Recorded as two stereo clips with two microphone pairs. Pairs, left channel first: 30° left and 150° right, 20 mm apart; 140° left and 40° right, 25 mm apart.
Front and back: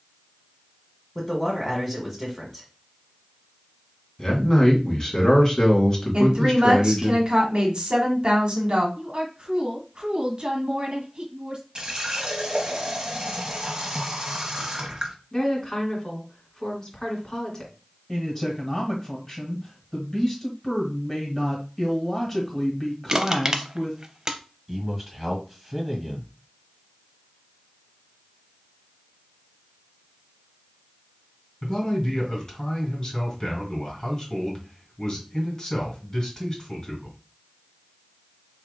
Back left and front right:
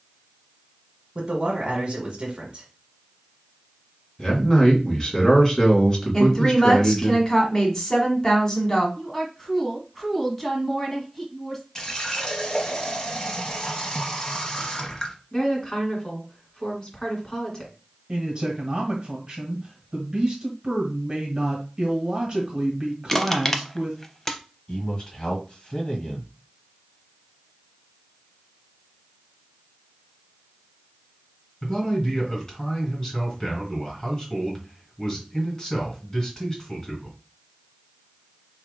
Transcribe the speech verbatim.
With the water adders, it was different. That night, we set ourselves to In put the three months, stratagem. Kennicott made seven thousand dollars. You are cruel, cruel, John Moore, and I hate yours. There the carnival forms part of politics. In its economic function, the beast of burden may not illogically be classed with He must help Finnegan. That idea of tying himself down to a household was in itself distasteful to him.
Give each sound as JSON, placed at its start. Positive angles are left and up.
{"t": 1.1, "sound": "a man speaking", "azimuth_deg": -60, "distance_m": 1.1}
{"t": 4.2, "sound": "a man speaking", "azimuth_deg": 80, "distance_m": 1.7}
{"t": 6.1, "sound": "a woman speaking", "azimuth_deg": -165, "distance_m": 1.5}
{"t": 9.0, "sound": "a woman speaking", "azimuth_deg": -145, "distance_m": 1.5}
{"t": 11.8, "sound": "a running tap", "azimuth_deg": 175, "distance_m": 1.1}
{"t": 15.3, "sound": "a woman speaking", "azimuth_deg": 85, "distance_m": 2.0}
{"t": 18.1, "sound": "a man speaking", "azimuth_deg": -25, "distance_m": 1.5}
{"t": 23.1, "sound": "crushing", "azimuth_deg": 180, "distance_m": 0.5}
{"t": 24.7, "sound": "a man speaking", "azimuth_deg": 130, "distance_m": 1.8}
{"t": 31.6, "sound": "a man speaking", "azimuth_deg": 80, "distance_m": 2.5}